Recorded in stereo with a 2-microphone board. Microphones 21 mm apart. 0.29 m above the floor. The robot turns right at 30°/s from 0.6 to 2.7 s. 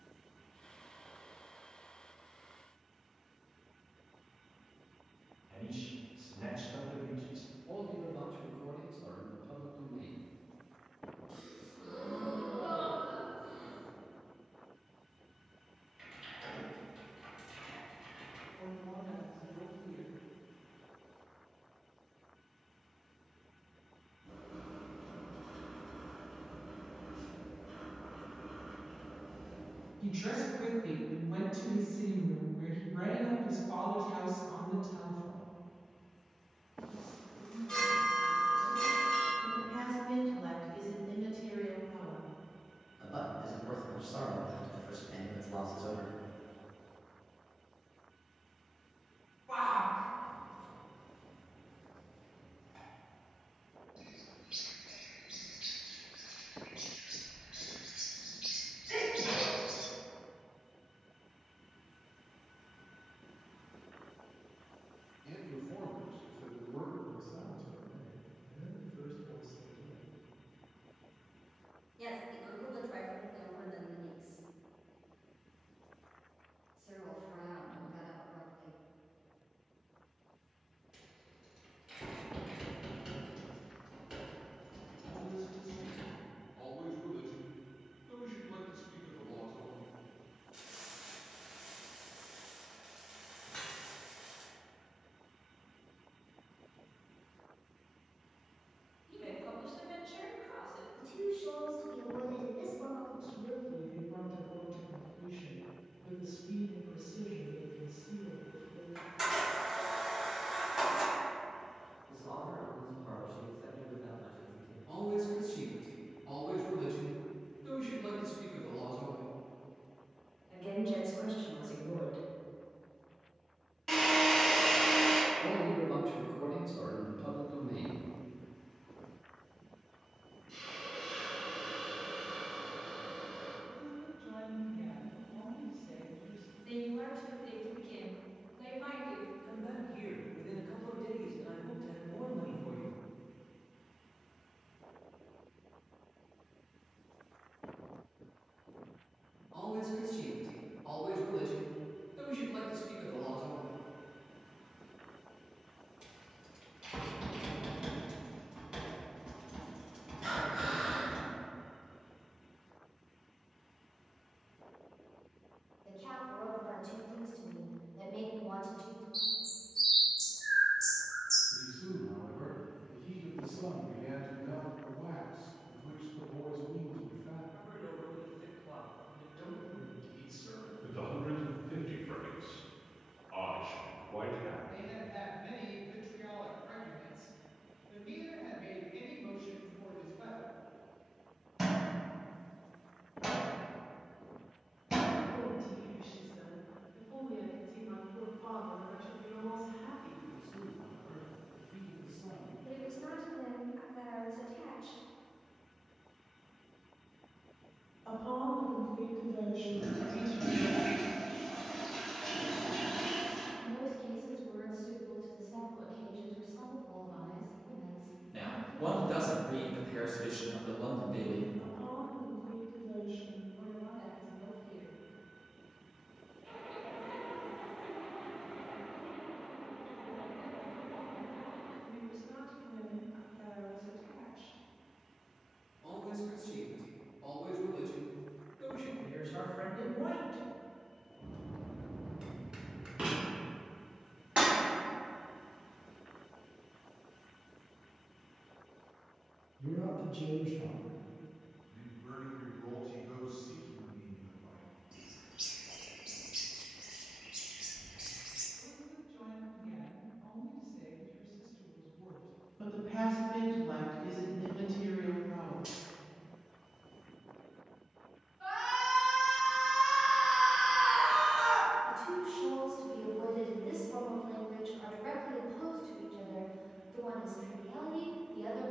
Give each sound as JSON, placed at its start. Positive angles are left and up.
{"t": 5.5, "sound": "a man speaking", "side_deg": -50, "distance_m": 1.9}
{"t": 7.7, "sound": "a man speaking", "side_deg": -40, "distance_m": 1.2}
{"t": 11.3, "sound": "a gasp", "side_deg": -25, "distance_m": 0.8}
{"t": 16.0, "sound": "typing on a keyboard", "side_deg": -35, "distance_m": 1.2}
{"t": 18.6, "sound": "a woman speaking", "side_deg": -20, "distance_m": 1.5}
{"t": 24.2, "sound": "writing", "side_deg": -25, "distance_m": 1.6}
{"t": 30.0, "sound": "a woman speaking", "side_deg": -40, "distance_m": 1.5}
{"t": 36.8, "sound": "a chime", "side_deg": 45, "distance_m": 0.6}
{"t": 39.4, "sound": "a woman speaking", "side_deg": -50, "distance_m": 1.7}
{"t": 43.0, "sound": "a man speaking", "side_deg": -15, "distance_m": 1.4}
{"t": 49.5, "sound": "a shout", "side_deg": -25, "distance_m": 1.2}
{"t": 54.0, "sound": "a bird", "side_deg": -60, "distance_m": 0.6}
{"t": 58.9, "sound": "a sneeze", "side_deg": -20, "distance_m": 1.7}
{"t": 65.2, "sound": "a man speaking", "side_deg": -35, "distance_m": 1.3}
{"t": 67.0, "sound": "a man speaking", "side_deg": -25, "distance_m": 1.2}
{"t": 72.0, "sound": "a woman speaking", "side_deg": -10, "distance_m": 0.9}
{"t": 76.8, "sound": "a woman speaking", "side_deg": -20, "distance_m": 1.3}
{"t": 80.9, "sound": "a rattle", "side_deg": -35, "distance_m": 1.3}
{"t": 85.0, "sound": "a man speaking", "side_deg": -50, "distance_m": 1.6}
{"t": 90.5, "sound": "frying", "side_deg": -50, "distance_m": 0.7}
{"t": 93.5, "sound": "dripping", "side_deg": 50, "distance_m": 0.8}
{"t": 99.1, "sound": "a woman speaking", "side_deg": -10, "distance_m": 1.1}
{"t": 101.0, "sound": "a woman speaking", "side_deg": -40, "distance_m": 1.6}
{"t": 103.2, "sound": "a woman speaking", "side_deg": -45, "distance_m": 1.3}
{"t": 109.0, "sound": "a camera shutter", "side_deg": -20, "distance_m": 1.4}
{"t": 112.1, "sound": "a man speaking", "side_deg": -20, "distance_m": 1.5}
{"t": 114.9, "sound": "a man speaking", "side_deg": -25, "distance_m": 1.7}
{"t": 120.5, "sound": "a woman speaking", "side_deg": 10, "distance_m": 1.4}
{"t": 123.9, "sound": "a drill", "side_deg": 10, "distance_m": 0.8}
{"t": 125.4, "sound": "a man speaking", "side_deg": 0, "distance_m": 1.0}
{"t": 130.5, "sound": "a hiss", "side_deg": 15, "distance_m": 0.9}
{"t": 133.7, "sound": "a woman speaking", "side_deg": 10, "distance_m": 1.0}
{"t": 136.6, "sound": "a woman speaking", "side_deg": -15, "distance_m": 1.8}
{"t": 139.4, "sound": "a man speaking", "side_deg": 15, "distance_m": 1.2}
{"t": 149.5, "sound": "a man speaking", "side_deg": -20, "distance_m": 1.1}
{"t": 156.0, "sound": "a rattle", "side_deg": -50, "distance_m": 0.9}
{"t": 160.2, "sound": "breathing", "side_deg": -35, "distance_m": 1.7}
{"t": 165.8, "sound": "a woman speaking", "side_deg": 20, "distance_m": 1.0}
{"t": 169.1, "sound": "a bird", "side_deg": 10, "distance_m": 0.6}
{"t": 171.5, "sound": "a man speaking", "side_deg": -55, "distance_m": 1.6}
{"t": 177.5, "sound": "a man speaking", "side_deg": 25, "distance_m": 0.9}
{"t": 179.4, "sound": "a man speaking", "side_deg": 5, "distance_m": 1.4}
{"t": 180.8, "sound": "a man speaking", "side_deg": 0, "distance_m": 1.1}
{"t": 184.7, "sound": "a woman speaking", "side_deg": -40, "distance_m": 1.9}
{"t": 191.6, "sound": "a thud", "side_deg": -20, "distance_m": 1.5}
{"t": 195.3, "sound": "a woman speaking", "side_deg": -55, "distance_m": 1.8}
{"t": 200.2, "sound": "a man speaking", "side_deg": -30, "distance_m": 1.6}
{"t": 202.6, "sound": "a woman speaking", "side_deg": 20, "distance_m": 0.9}
{"t": 208.1, "sound": "a woman speaking", "side_deg": 20, "distance_m": 1.3}
{"t": 209.7, "sound": "a toilet flushing", "side_deg": 10, "distance_m": 0.7}
{"t": 213.6, "sound": "a woman speaking", "side_deg": -10, "distance_m": 1.2}
{"t": 218.3, "sound": "a man speaking", "side_deg": -5, "distance_m": 1.1}
{"t": 221.6, "sound": "a woman speaking", "side_deg": -15, "distance_m": 1.0}
{"t": 223.6, "sound": "a woman speaking", "side_deg": -20, "distance_m": 0.9}
{"t": 226.4, "sound": "a zipper", "side_deg": -25, "distance_m": 1.0}
{"t": 231.8, "sound": "a woman speaking", "side_deg": -30, "distance_m": 1.1}
{"t": 235.8, "sound": "a man speaking", "side_deg": -10, "distance_m": 1.1}
{"t": 239.0, "sound": "a man speaking", "side_deg": -10, "distance_m": 0.9}
{"t": 241.2, "sound": "a bell", "side_deg": -45, "distance_m": 0.5}
{"t": 243.0, "sound": "writing", "side_deg": -70, "distance_m": 1.0}
{"t": 244.4, "sound": "breaking glass", "side_deg": -75, "distance_m": 1.7}
{"t": 249.6, "sound": "a man speaking", "side_deg": -30, "distance_m": 1.7}
{"t": 251.7, "sound": "a man speaking", "side_deg": 0, "distance_m": 1.1}
{"t": 254.9, "sound": "a bird", "side_deg": -55, "distance_m": 0.5}
{"t": 258.6, "sound": "a woman speaking", "side_deg": -25, "distance_m": 1.4}
{"t": 262.6, "sound": "a woman speaking", "side_deg": 0, "distance_m": 1.5}
{"t": 265.6, "sound": "a dropped coin", "side_deg": -40, "distance_m": 1.5}
{"t": 268.4, "sound": "a shout", "side_deg": -55, "distance_m": 2.0}
{"t": 271.9, "sound": "a woman speaking", "side_deg": -25, "distance_m": 1.6}